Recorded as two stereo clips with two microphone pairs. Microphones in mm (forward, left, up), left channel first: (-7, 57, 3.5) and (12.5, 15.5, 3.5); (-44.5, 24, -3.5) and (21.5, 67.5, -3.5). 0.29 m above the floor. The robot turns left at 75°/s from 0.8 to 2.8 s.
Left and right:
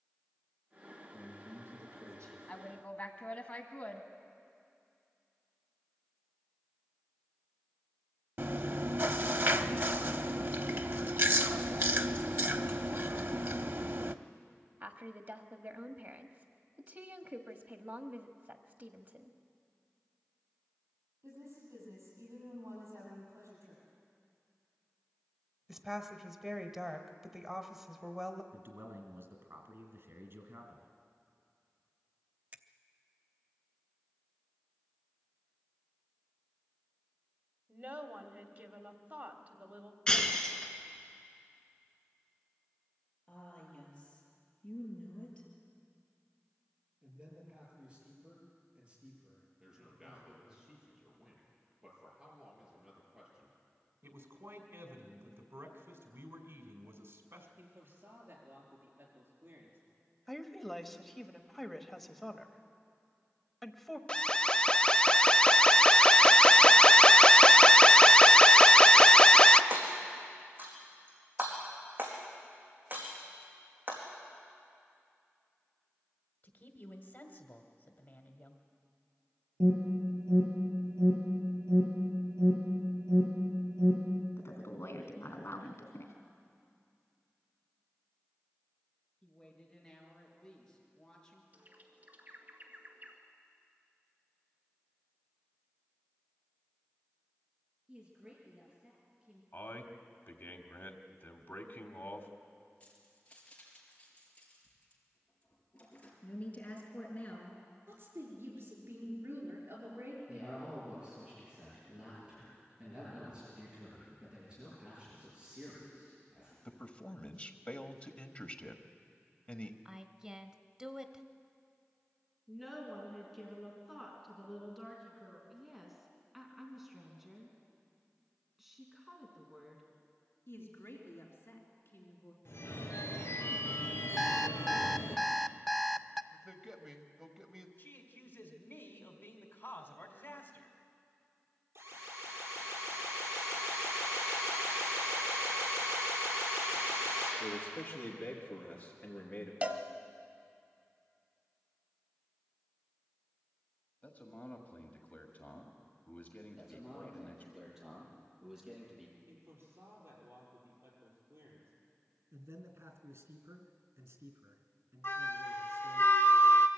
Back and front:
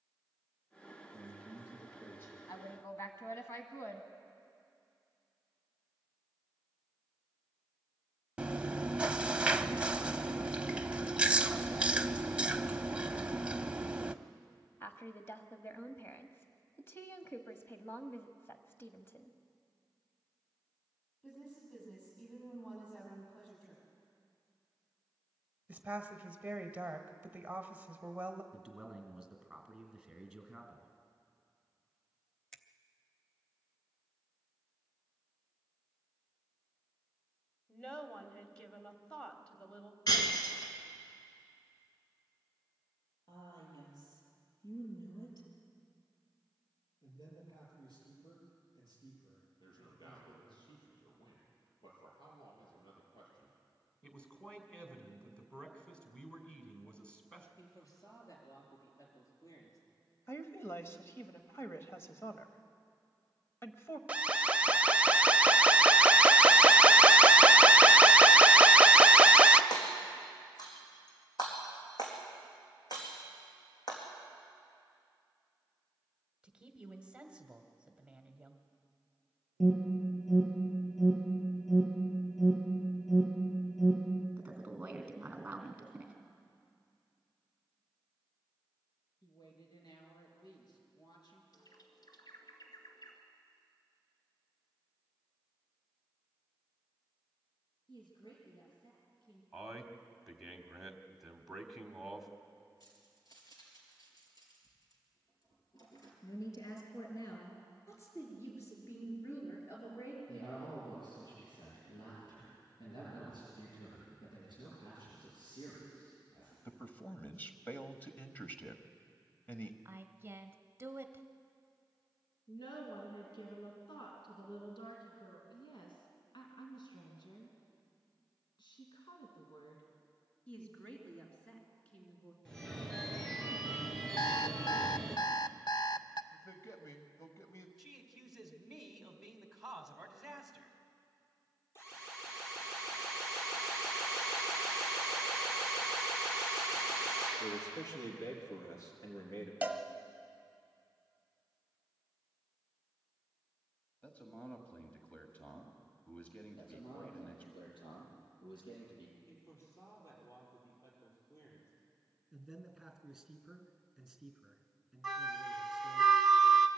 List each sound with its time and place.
1.1 s a man speaking: straight ahead, 5 m; by 2.4 s 95° right, 5 m
2.5 s a woman speaking: 175° right, 1.9 m; by 4.1 s 165° left, 1.9 m
8.4 s chewing: 35° right, 0.5 m
14.8 s a woman speaking: 95° right, 1.3 m
21.2 s a woman speaking: 70° right, 7.5 m
25.7 s a woman speaking: 10° left, 1.2 m
28.5 s a man speaking: 50° right, 2.5 m
32.5 s a finger snap: 70° right, 0.8 m
37.7 s a woman speaking: 75° right, 1.6 m
40.1 s breaking glass: 175° right, 1.7 m
43.3 s a woman speaking: straight behind, 6.5 m
47.0 s a man speaking: 130° right, 7 m
49.6 s a man speaking: 140° right, 5.5 m
54.0 s a man speaking: 70° right, 2.5 m
57.6 s a man speaking: 100° right, 4.5 m
60.3 s a woman speaking: 165° right, 1.2 m
64.1 s an alarm: 85° left, 0.6 m
69.7 s hammering: 115° right, 4 m
76.4 s a man speaking: 105° left, 1.4 m
79.6 s an alarm: 60° right, 5 m
84.4 s a woman speaking: 105° left, 2.5 m
89.2 s a woman speaking: 170° right, 4.5 m
91.5 s a bird: 115° right, 2 m
97.9 s a woman speaking: 135° right, 5 m
99.5 s a man speaking: 120° left, 1.5 m
102.8 s keys jangling: 175° left, 4 m
106.2 s a woman speaking: 170° left, 5 m
107.9 s a woman speaking: 95° right, 5 m
110.3 s a man speaking: 135° right, 6.5 m
116.7 s a man speaking: 155° left, 1.3 m
119.8 s a woman speaking: 5° left, 1.1 m
122.5 s a woman speaking: 155° right, 3.5 m
125.5 s a woman speaking: 150° right, 3 m
130.5 s a woman speaking: 140° left, 3.5 m
132.4 s a phone ringing: 130° left, 2.5 m
134.2 s an alarm clock: 160° right, 0.6 m
136.3 s a man speaking: 140° right, 1.4 m
137.8 s a man speaking: 120° left, 1.9 m
141.8 s an alarm: 90° right, 6.5 m
147.4 s a man speaking: 170° left, 4 m
149.6 s a cowbell: 25° right, 1.3 m
154.0 s a man speaking: 150° left, 1.7 m
156.6 s a man speaking: 145° right, 6.5 m
159.3 s a man speaking: 90° right, 6 m
162.3 s a man speaking: 55° right, 3 m
165.0 s a flute: 125° left, 1.3 m